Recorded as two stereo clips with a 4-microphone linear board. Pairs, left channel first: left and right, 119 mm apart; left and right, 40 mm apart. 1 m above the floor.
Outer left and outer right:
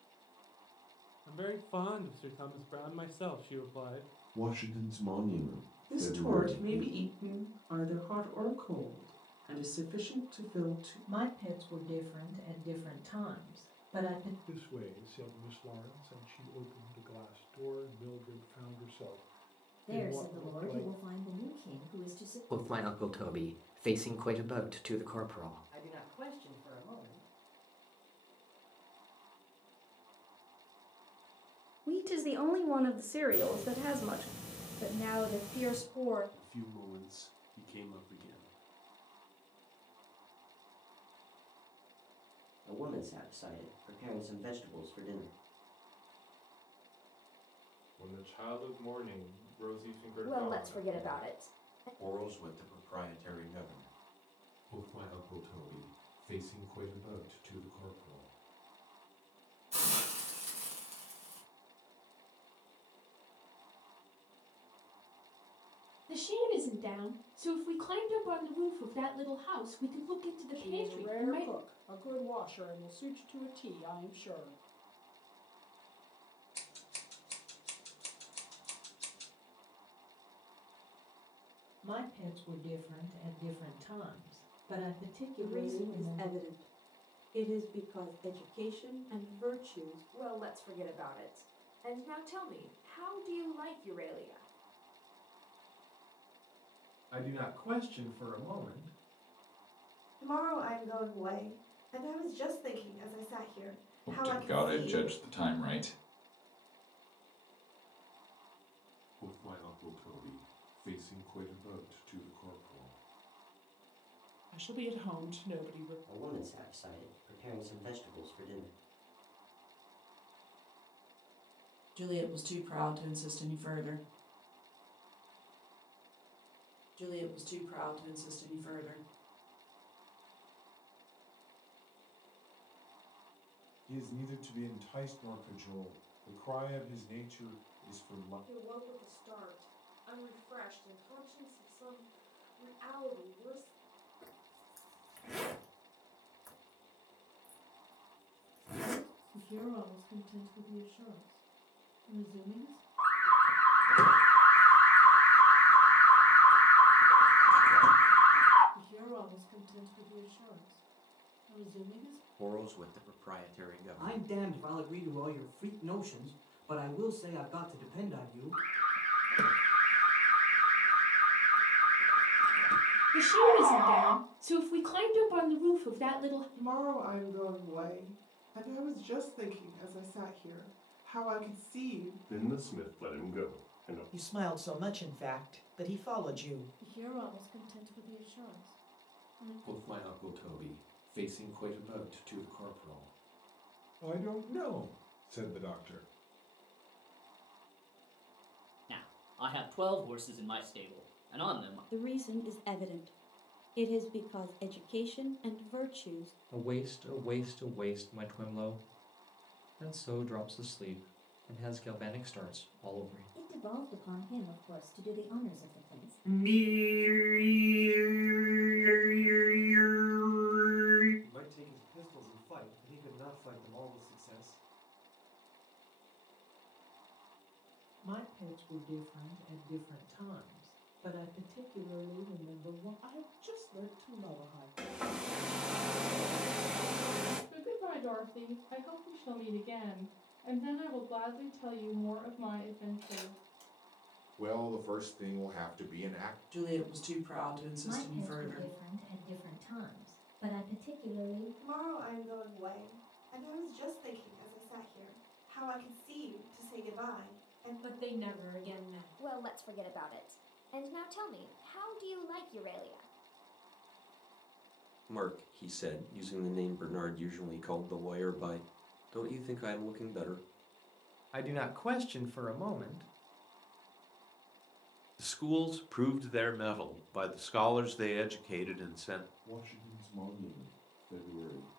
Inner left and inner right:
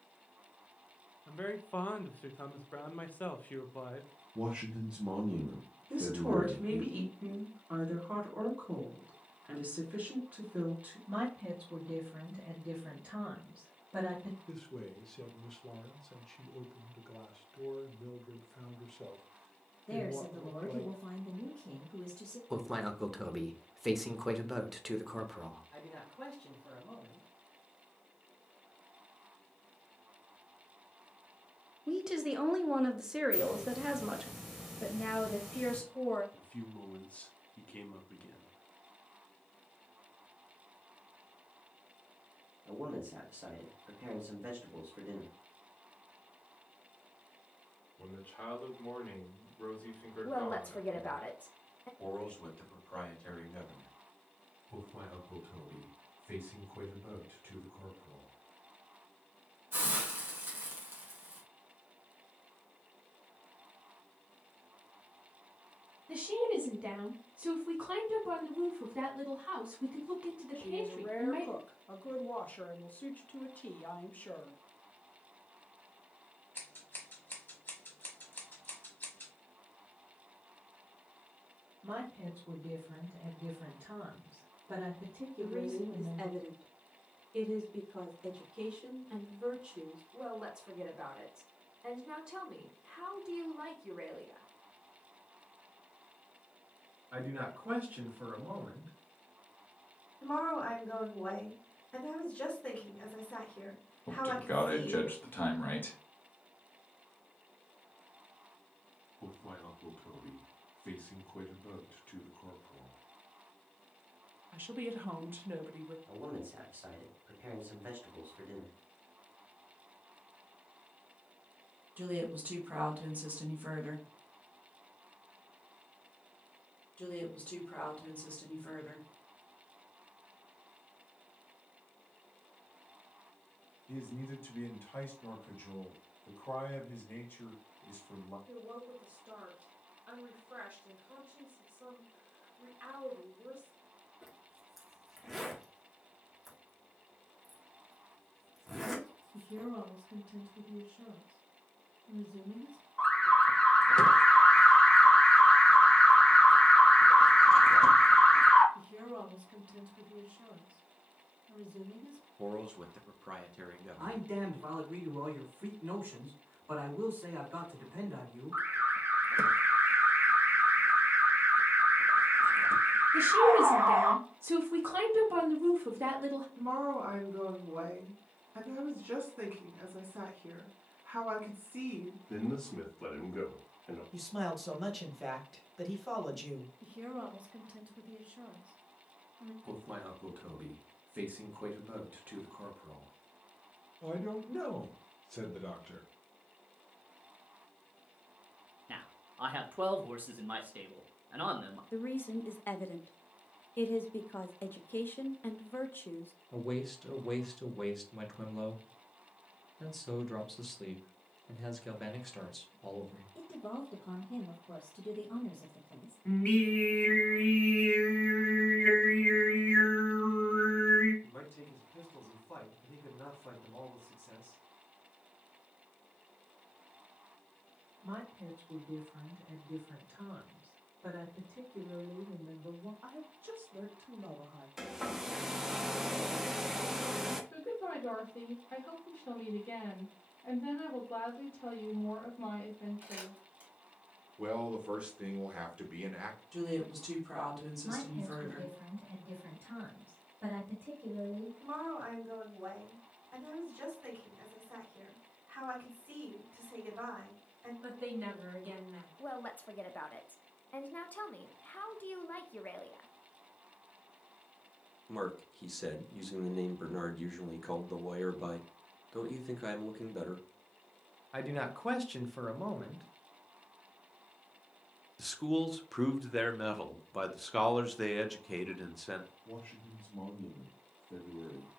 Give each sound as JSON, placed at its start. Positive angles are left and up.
{"t": 1.3, "sound": "a man speaking", "side_deg": 45, "distance_m": 0.6}
{"t": 4.3, "sound": "a man speaking", "side_deg": -30, "distance_m": 0.7}
{"t": 5.9, "sound": "a woman speaking", "side_deg": -40, "distance_m": 1.9}
{"t": 11.1, "sound": "a woman speaking", "side_deg": -45, "distance_m": 1.4}
{"t": 14.5, "sound": "a man speaking", "side_deg": 10, "distance_m": 0.8}
{"t": 19.9, "sound": "a woman speaking", "side_deg": 40, "distance_m": 1.1}
{"t": 22.5, "sound": "a man speaking", "side_deg": -5, "distance_m": 0.7}
{"t": 25.7, "sound": "a man speaking", "side_deg": 15, "distance_m": 1.6}
{"t": 31.9, "sound": "a woman speaking", "side_deg": -20, "distance_m": 0.6}
{"t": 33.3, "sound": "a hiss", "side_deg": -10, "distance_m": 1.5}
{"t": 34.8, "sound": "a woman speaking", "side_deg": 35, "distance_m": 1.2}
{"t": 36.3, "sound": "a man speaking", "side_deg": 35, "distance_m": 0.7}
{"t": 42.6, "sound": "a man speaking", "side_deg": -70, "distance_m": 1.2}
{"t": 48.0, "sound": "a man speaking", "side_deg": 55, "distance_m": 1.9}
{"t": 50.2, "sound": "a woman speaking", "side_deg": 40, "distance_m": 0.5}
{"t": 52.0, "sound": "a man speaking", "side_deg": 35, "distance_m": 1.7}
{"t": 54.7, "sound": "a man speaking", "side_deg": -65, "distance_m": 2.5}
{"t": 59.7, "sound": "a hiss", "side_deg": -65, "distance_m": 1.5}
{"t": 66.1, "sound": "a woman speaking", "side_deg": -35, "distance_m": 1.2}
{"t": 70.5, "sound": "a woman speaking", "side_deg": 40, "distance_m": 0.7}
{"t": 76.5, "sound": "scissors", "side_deg": 60, "distance_m": 1.4}
{"t": 81.8, "sound": "a woman speaking", "side_deg": -60, "distance_m": 1.3}
{"t": 85.4, "sound": "a woman speaking", "side_deg": -25, "distance_m": 1.5}
{"t": 90.1, "sound": "a woman speaking", "side_deg": -20, "distance_m": 1.4}
{"t": 97.1, "sound": "a man speaking", "side_deg": -70, "distance_m": 1.9}
{"t": 100.2, "sound": "a woman speaking", "side_deg": 30, "distance_m": 1.5}
{"t": 104.1, "sound": "a man speaking", "side_deg": 55, "distance_m": 1.2}
{"t": 109.2, "sound": "a man speaking", "side_deg": 45, "distance_m": 1.4}
{"t": 114.5, "sound": "a woman speaking", "side_deg": -60, "distance_m": 0.7}
{"t": 116.1, "sound": "a man speaking", "side_deg": -70, "distance_m": 2.0}
{"t": 122.0, "sound": "a woman speaking", "side_deg": -45, "distance_m": 1.2}
{"t": 127.0, "sound": "a woman speaking", "side_deg": 40, "distance_m": 1.7}
{"t": 133.9, "sound": "a man speaking", "side_deg": 60, "distance_m": 1.6}
{"t": 138.5, "sound": "a woman speaking", "side_deg": -45, "distance_m": 1.9}
{"t": 144.2, "sound": "a zipper", "side_deg": 0, "distance_m": 1.2}
{"t": 149.3, "sound": "a woman speaking", "side_deg": -50, "distance_m": 1.1}
{"t": 153.0, "sound": "an alarm", "side_deg": 20, "distance_m": 0.8}
{"t": 158.8, "sound": "a woman speaking", "side_deg": -40, "distance_m": 1.0}
{"t": 162.4, "sound": "a man speaking", "side_deg": -25, "distance_m": 0.6}
{"t": 164.0, "sound": "a man speaking", "side_deg": -60, "distance_m": 2.5}
{"t": 168.5, "sound": "an alarm", "side_deg": -80, "distance_m": 0.6}
{"t": 173.1, "sound": "a woman speaking", "side_deg": -75, "distance_m": 1.2}
{"t": 176.6, "sound": "a woman speaking", "side_deg": -60, "distance_m": 1.9}
{"t": 182.3, "sound": "a man speaking", "side_deg": 20, "distance_m": 1.7}
{"t": 184.1, "sound": "a man speaking", "side_deg": -5, "distance_m": 1.1}
{"t": 186.8, "sound": "a woman speaking", "side_deg": -40, "distance_m": 0.8}
{"t": 189.6, "sound": "a man speaking", "side_deg": -50, "distance_m": 1.2}
{"t": 194.0, "sound": "a man speaking", "side_deg": 10, "distance_m": 0.7}
{"t": 198.9, "sound": "a man speaking", "side_deg": -50, "distance_m": 0.6}
{"t": 201.9, "sound": "a woman speaking", "side_deg": 60, "distance_m": 0.5}
{"t": 206.5, "sound": "a man speaking", "side_deg": 5, "distance_m": 0.8}
{"t": 213.3, "sound": "a woman speaking", "side_deg": 50, "distance_m": 1.0}
{"t": 216.2, "sound": "singing", "side_deg": 35, "distance_m": 2.0}
{"t": 221.2, "sound": "a man speaking", "side_deg": 65, "distance_m": 1.8}
{"t": 228.0, "sound": "a woman speaking", "side_deg": -75, "distance_m": 2.0}
{"t": 233.0, "sound": "a woman speaking", "side_deg": -60, "distance_m": 1.0}
{"t": 234.8, "sound": "a hair dryer", "side_deg": -10, "distance_m": 0.6}
{"t": 237.5, "sound": "a woman speaking", "side_deg": 65, "distance_m": 1.1}
{"t": 243.0, "sound": "crumpling", "side_deg": -55, "distance_m": 2.5}
{"t": 244.4, "sound": "a man speaking", "side_deg": -35, "distance_m": 1.0}
{"t": 246.5, "sound": "a woman speaking", "side_deg": 0, "distance_m": 1.3}
{"t": 247.8, "sound": "a woman speaking", "side_deg": -65, "distance_m": 2.5}
{"t": 251.6, "sound": "a woman speaking", "side_deg": -65, "distance_m": 2.5}
{"t": 257.8, "sound": "a woman speaking", "side_deg": -65, "distance_m": 2.5}
{"t": 259.2, "sound": "a woman speaking", "side_deg": 45, "distance_m": 0.6}
{"t": 265.1, "sound": "a man speaking", "side_deg": 5, "distance_m": 0.7}
{"t": 271.3, "sound": "a man speaking", "side_deg": 0, "distance_m": 0.5}
{"t": 275.2, "sound": "a man speaking", "side_deg": 0, "distance_m": 0.5}
{"t": 279.4, "sound": "a man speaking", "side_deg": 55, "distance_m": 1.4}